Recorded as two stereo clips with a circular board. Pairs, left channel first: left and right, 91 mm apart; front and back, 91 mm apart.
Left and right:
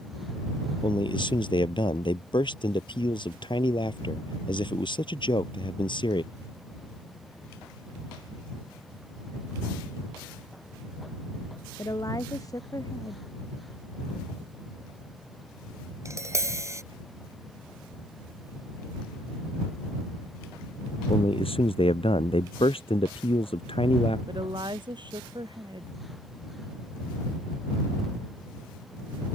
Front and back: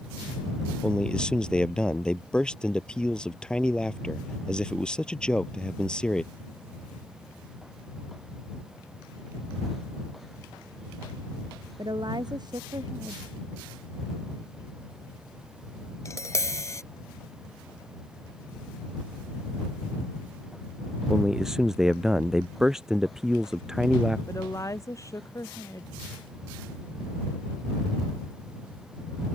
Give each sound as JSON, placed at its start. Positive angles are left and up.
{"t": 0.8, "sound": "a man speaking", "azimuth_deg": 80}
{"t": 11.8, "sound": "a woman speaking", "azimuth_deg": 140}
{"t": 16.1, "sound": "tapping", "azimuth_deg": -45}
{"t": 21.1, "sound": "a man speaking", "azimuth_deg": 95}
{"t": 24.3, "sound": "a woman speaking", "azimuth_deg": -55}